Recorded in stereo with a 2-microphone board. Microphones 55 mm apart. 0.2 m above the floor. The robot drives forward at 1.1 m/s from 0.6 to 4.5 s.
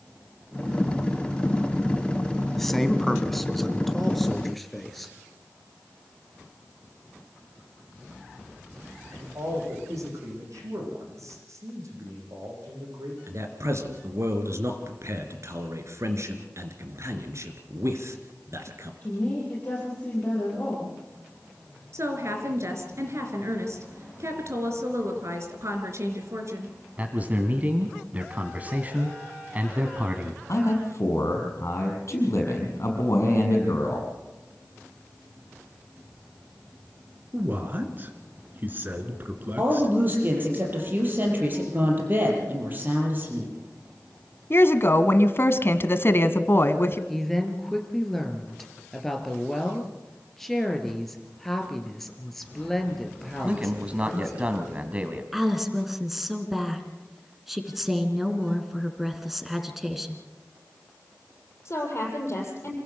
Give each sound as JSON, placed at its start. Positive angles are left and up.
{"t": 2.5, "sound": "a man speaking", "side_deg": 5, "distance_m": 1.2}
{"t": 9.1, "sound": "a man speaking", "side_deg": -65, "distance_m": 9.0}
{"t": 13.3, "sound": "a man speaking", "side_deg": -60, "distance_m": 3.0}
{"t": 19.0, "sound": "a woman speaking", "side_deg": 20, "distance_m": 7.0}
{"t": 21.9, "sound": "a woman speaking", "side_deg": -60, "distance_m": 3.5}
{"t": 27.0, "sound": "a man speaking", "side_deg": -30, "distance_m": 1.4}
{"t": 30.5, "sound": "a man speaking", "side_deg": 60, "distance_m": 6.0}
{"t": 37.3, "sound": "a man speaking", "side_deg": -35, "distance_m": 2.5}
{"t": 39.6, "sound": "a woman speaking", "side_deg": -35, "distance_m": 6.0}
{"t": 44.5, "sound": "a woman speaking", "side_deg": 45, "distance_m": 1.5}
{"t": 47.1, "sound": "a woman speaking", "side_deg": 5, "distance_m": 3.0}
{"t": 53.4, "sound": "a man speaking", "side_deg": -25, "distance_m": 1.8}
{"t": 55.3, "sound": "a woman speaking", "side_deg": -5, "distance_m": 2.5}
{"t": 61.6, "sound": "a woman speaking", "side_deg": 50, "distance_m": 7.0}